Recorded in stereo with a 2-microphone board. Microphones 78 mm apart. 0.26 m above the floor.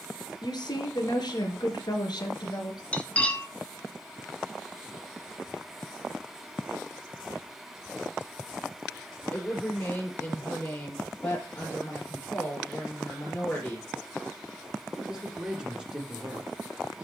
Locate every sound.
0.4 s a woman speaking: 60° left (ahead or behind), 3.5 m
2.9 s cutlery clinking: 15° left (ahead or behind), 1.6 m
9.3 s a woman speaking: 35° left (ahead or behind), 6.5 m
15.0 s a man speaking: 10° right (ahead or behind), 4 m